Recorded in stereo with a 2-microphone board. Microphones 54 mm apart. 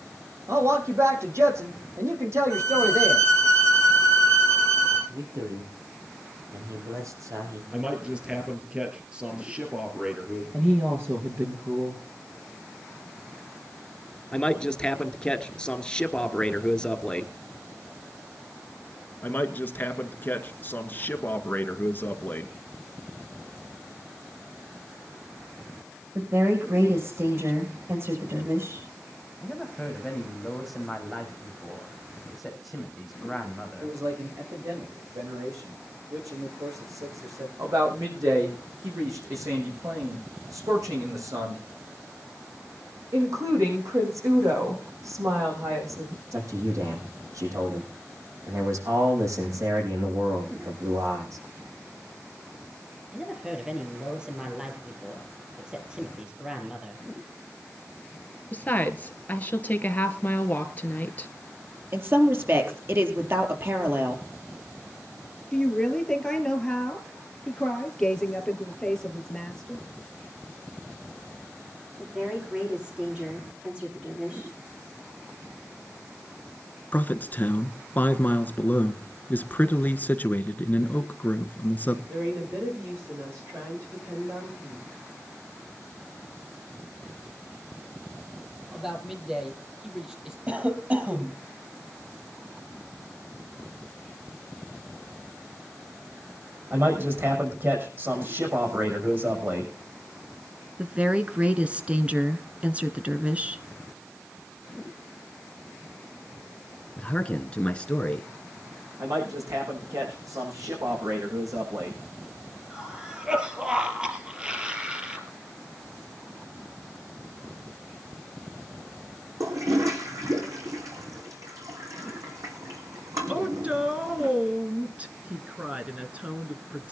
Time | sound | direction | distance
0.5 | a man speaking | 55° right (ahead or behind) | 4 m
2.5 | a violin | 60° right (ahead or behind) | 9 m
5.1 | a man speaking | 65° right (ahead or behind) | 4 m
7.7 | a man speaking | 20° right (ahead or behind) | 3 m
10.5 | a woman speaking | 40° right (ahead or behind) | 2.5 m
14.3 | a man speaking | 15° left (ahead or behind) | 1.5 m
19.2 | a man speaking | 35° left (ahead or behind) | 1.6 m
26.1 | a woman speaking | 50° right (ahead or behind) | 6 m
29.4 | a woman speaking | centre (ahead or behind) | 5.5 m
33.8 | a man speaking | 75° right (ahead or behind) | 8 m
37.6 | a man speaking | 70° right (ahead or behind) | 6.5 m
43.1 | a woman speaking | 65° right (ahead or behind) | 7 m
46.3 | a man speaking | 70° right (ahead or behind) | 6.5 m
53.1 | a woman speaking | 15° right (ahead or behind) | 3.5 m
58.5 | a woman speaking | 30° left (ahead or behind) | 2 m
61.9 | a woman speaking | 45° right (ahead or behind) | 3 m
65.5 | a woman speaking | 10° left (ahead or behind) | 3 m
72.0 | a woman speaking | 20° right (ahead or behind) | 9.5 m
76.9 | a man speaking | 30° left (ahead or behind) | 1.2 m
82.1 | a woman speaking | 50° right (ahead or behind) | 9.5 m
88.7 | a man speaking | 10° right (ahead or behind) | 4 m
90.5 | a cough | 30° right (ahead or behind) | 3 m
96.7 | a man speaking | 45° right (ahead or behind) | 5.5 m
100.8 | a woman speaking | 25° right (ahead or behind) | 1.2 m
107.0 | a man speaking | 20° left (ahead or behind) | 1.1 m
109.0 | a man speaking | 80° right | 7.5 m
112.7 | a cough | 15° right (ahead or behind) | 3 m
119.4 | a toilet flushing | 75° right (ahead or behind) | 3 m
123.3 | a woman speaking | 25° right (ahead or behind) | 1.7 m